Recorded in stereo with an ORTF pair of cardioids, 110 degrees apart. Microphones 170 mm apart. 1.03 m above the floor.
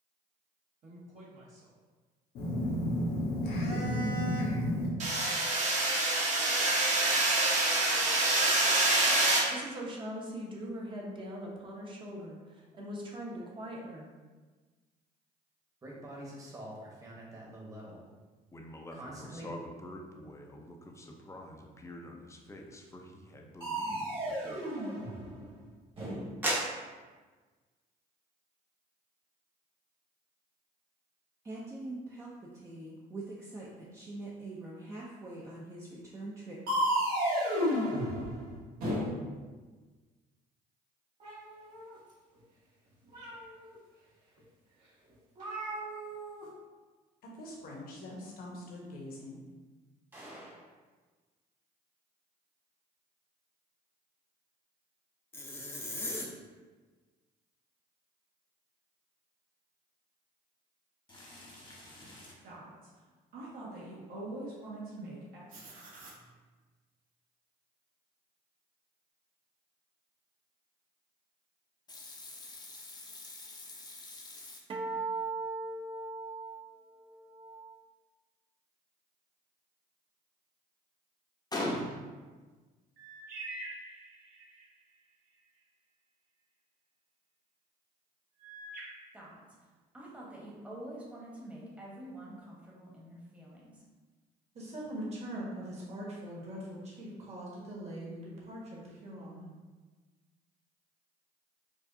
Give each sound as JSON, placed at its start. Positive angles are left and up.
{"t": 0.8, "sound": "a man speaking", "azimuth_deg": -45, "distance_m": 0.8}
{"t": 2.4, "sound": "a phone buzzing", "azimuth_deg": 65, "distance_m": 0.9}
{"t": 5.0, "sound": "hammering", "azimuth_deg": -45, "distance_m": 1.1}
{"t": 9.5, "sound": "a woman speaking", "azimuth_deg": -30, "distance_m": 0.8}
{"t": 15.8, "sound": "a man speaking", "azimuth_deg": -20, "distance_m": 1.1}
{"t": 18.5, "sound": "a man speaking", "azimuth_deg": 20, "distance_m": 0.5}
{"t": 23.6, "sound": "crushing", "azimuth_deg": -35, "distance_m": 1.4}
{"t": 26.4, "sound": "a clap", "azimuth_deg": -10, "distance_m": 0.8}
{"t": 31.4, "sound": "a woman speaking", "azimuth_deg": -15, "distance_m": 0.5}
{"t": 36.7, "sound": "crushing", "azimuth_deg": -65, "distance_m": 1.0}
{"t": 41.2, "sound": "a cat meowing", "azimuth_deg": -45, "distance_m": 1.9}
{"t": 47.2, "sound": "a woman speaking", "azimuth_deg": 60, "distance_m": 1.0}
{"t": 50.1, "sound": "a gunshot", "azimuth_deg": -15, "distance_m": 1.2}
{"t": 55.3, "sound": "a zipper", "azimuth_deg": 15, "distance_m": 0.5}
{"t": 61.1, "sound": "boiling", "azimuth_deg": 30, "distance_m": 1.0}
{"t": 62.4, "sound": "a woman speaking", "azimuth_deg": -65, "distance_m": 1.3}
{"t": 65.5, "sound": "writing", "azimuth_deg": -55, "distance_m": 1.1}
{"t": 71.9, "sound": "a running tap", "azimuth_deg": 25, "distance_m": 0.5}
{"t": 74.7, "sound": "a guitar", "azimuth_deg": -35, "distance_m": 0.5}
{"t": 81.5, "sound": "a gunshot", "azimuth_deg": 25, "distance_m": 0.7}
{"t": 83.0, "sound": "a bird", "azimuth_deg": -65, "distance_m": 1.3}
{"t": 89.1, "sound": "a woman speaking", "azimuth_deg": -10, "distance_m": 1.0}
{"t": 94.5, "sound": "a woman speaking", "azimuth_deg": -40, "distance_m": 1.4}